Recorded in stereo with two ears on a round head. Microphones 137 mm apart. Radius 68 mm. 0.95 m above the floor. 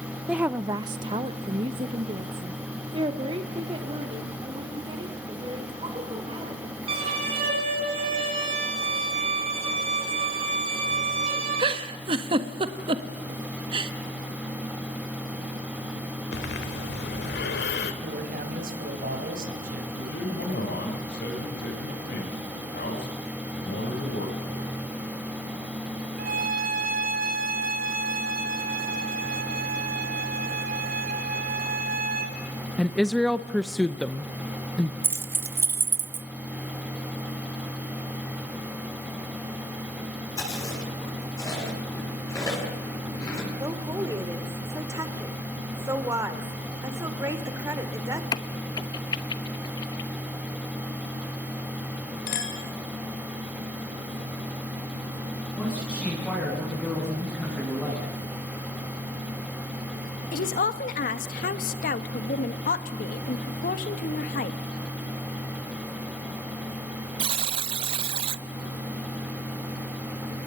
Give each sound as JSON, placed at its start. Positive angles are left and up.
{"t": 0.3, "sound": "a woman speaking", "side_deg": -5, "distance_m": 0.6}
{"t": 6.9, "sound": "a violin", "side_deg": -40, "distance_m": 6.0}
{"t": 11.6, "sound": "a giggle", "side_deg": -35, "distance_m": 1.5}
{"t": 16.3, "sound": "breathing", "side_deg": 75, "distance_m": 2.5}
{"t": 18.0, "sound": "a man speaking", "side_deg": -60, "distance_m": 5.0}
{"t": 19.9, "sound": "a man speaking", "side_deg": 75, "distance_m": 7.5}
{"t": 26.2, "sound": "a violin", "side_deg": -65, "distance_m": 3.5}
{"t": 32.8, "sound": "a woman speaking", "side_deg": 0, "distance_m": 0.7}
{"t": 35.0, "sound": "keys jangling", "side_deg": -15, "distance_m": 0.6}
{"t": 40.4, "sound": "chewing", "side_deg": 20, "distance_m": 9.5}
{"t": 43.6, "sound": "a woman speaking", "side_deg": -20, "distance_m": 2.5}
{"t": 48.3, "sound": "a crack", "side_deg": 25, "distance_m": 0.7}
{"t": 52.3, "sound": "a clink", "side_deg": 65, "distance_m": 5.5}
{"t": 55.6, "sound": "a man speaking", "side_deg": 5, "distance_m": 7.0}
{"t": 60.3, "sound": "a woman speaking", "side_deg": 60, "distance_m": 1.2}
{"t": 67.2, "sound": "a buzzer", "side_deg": -35, "distance_m": 0.5}